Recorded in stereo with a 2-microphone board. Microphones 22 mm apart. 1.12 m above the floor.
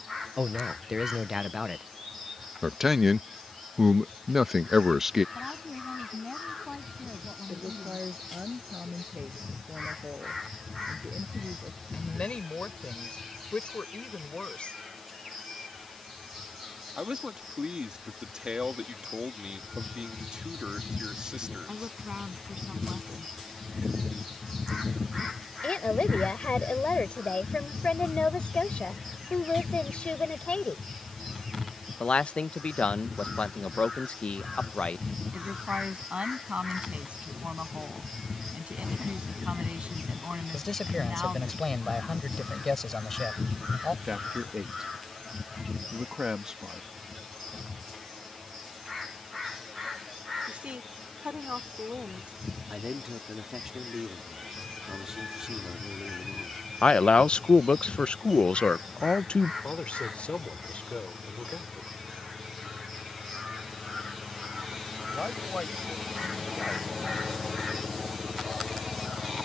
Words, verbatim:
Oh no, there is no doubt about it. D'Artagnan, whom nothing ever escaped. But out here, Henry's never quite sure what one It is eating. requires uncommon taste to form a whole, and to introduce a many more things which were even worse. I was much pleased with the tale that you told me of being tutor to your sisters. I looked round for some lessons. Aunt Olivia had a letter today from a friend in Nova Scotia who lives in Shubenacadie. The last thing to be done was planting a broken ski upright. It requires uncommon taste to form a whole, and to introduce accommodations and ornaments. His disappearance had been explained by a hundred different guesses on the ship. All Chapter eight. The Crab Spot. You see, cutting off the limbs. I then took an affectionate leave of her, promising to see her early in the morning. I allow school books for schools are all too... Father said someone must go and look after them. Why do I sit here quietly?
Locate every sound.
0.4 s a man speaking: 25° right (ahead or behind)
2.6 s a man speaking: 15° right (ahead or behind)
5.3 s a woman speaking: centre (ahead or behind)
7.5 s a woman speaking: 85° right
11.9 s a woman speaking: 55° left (ahead or behind)
17.0 s a man speaking: 40° right (ahead or behind)
21.7 s a woman speaking: 40° right (ahead or behind)
25.6 s a woman speaking: 65° left (ahead or behind)
32.0 s a man speaking: 70° left (ahead or behind)
35.3 s a woman speaking: 80° right
40.5 s a man speaking: 10° left (ahead or behind)
44.0 s a man speaking: 40° right (ahead or behind)
50.5 s a woman speaking: 90° right
52.7 s a man speaking: 25° right (ahead or behind)
56.8 s a man speaking: 50° left (ahead or behind)
59.6 s a man speaking: 85° left
65.1 s a man speaking: 15° left (ahead or behind)